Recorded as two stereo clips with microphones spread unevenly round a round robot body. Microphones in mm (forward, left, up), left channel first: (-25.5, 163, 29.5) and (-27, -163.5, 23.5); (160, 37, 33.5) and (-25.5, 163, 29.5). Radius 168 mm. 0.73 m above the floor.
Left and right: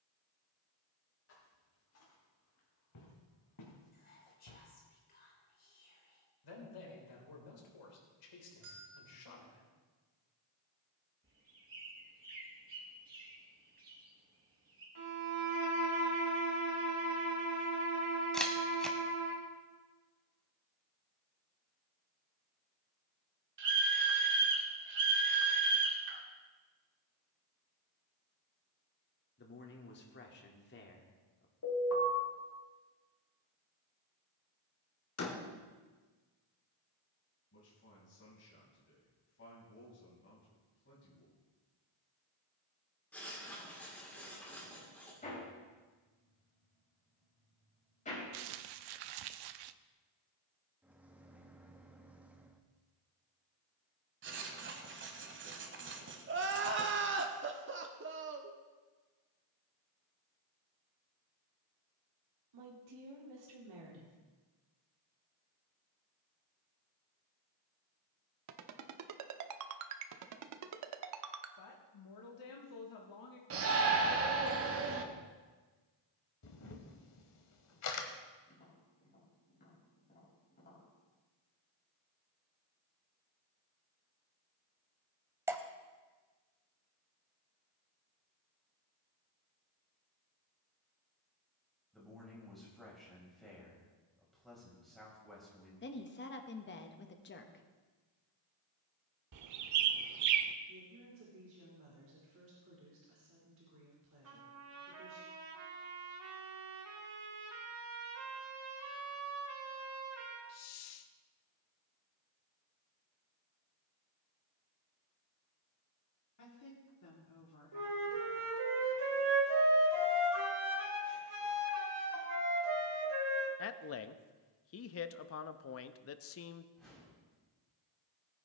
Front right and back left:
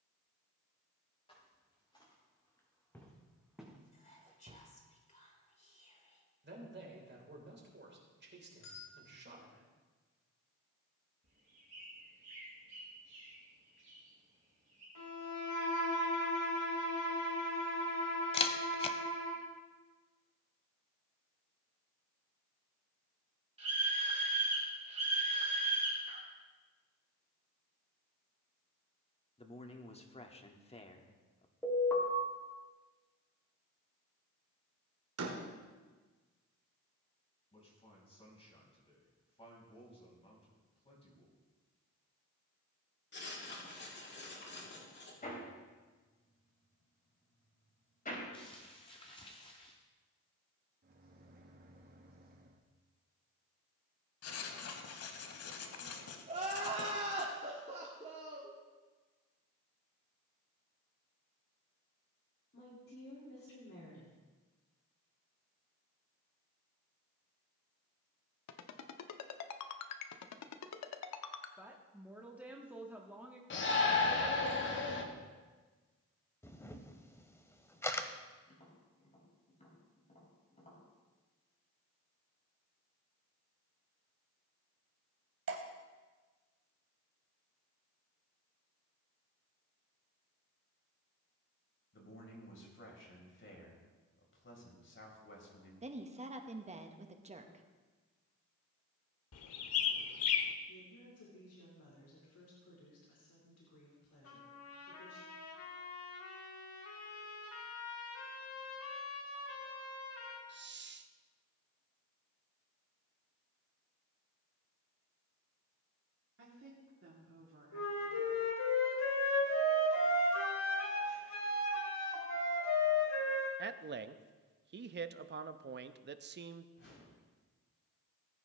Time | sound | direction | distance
1.3 | footsteps | 35° left | 5.5 m
3.9 | whispering | 25° left | 3.5 m
6.4 | a man speaking | 105° left | 3.5 m
8.6 | a bell | 35° right | 6 m
11.2 | a bird | 155° right | 3.5 m
14.9 | a violin | 40° right | 2.5 m
18.3 | a camera shutter | 5° left | 0.6 m
23.6 | a scream | 145° right | 2.0 m
29.4 | a man speaking | 30° left | 1.6 m
31.6 | an alarm | 50° left | 4 m
35.2 | a door slam | 135° left | 2 m
37.5 | a man speaking | 30° left | 4.5 m
43.1 | writing | 5° left | 2.5 m
45.2 | hammering | 20° left | 4 m
48.3 | crumpling | 110° right | 0.6 m
50.8 | a microwave | 175° right | 1.0 m
54.2 | writing | 30° right | 1.1 m
56.3 | crying | 145° right | 1.2 m
62.5 | a woman speaking | 90° right | 1.9 m
68.5 | a ringtone | 45° right | 0.6 m
71.6 | a woman speaking | 65° left | 1.3 m
73.5 | a shout | 55° right | 1.6 m
76.4 | a camera shutter | 45° left | 1.2 m
78.5 | tapping | 25° left | 4.5 m
85.5 | dripping | 175° right | 0.8 m
91.9 | a man speaking | straight ahead | 3.5 m
95.8 | a woman speaking | 115° left | 1.1 m
99.3 | a bird | 50° right | 0.6 m
100.7 | a woman speaking | 40° right | 3 m
104.2 | a trumpet | 50° right | 1.7 m
110.5 | a hiss | 100° left | 0.8 m
116.4 | a woman speaking | 125° left | 2.5 m
117.7 | a flute | 55° right | 2 m
123.6 | a man speaking | 125° left | 0.6 m
126.8 | a whoosh | straight ahead | 6.5 m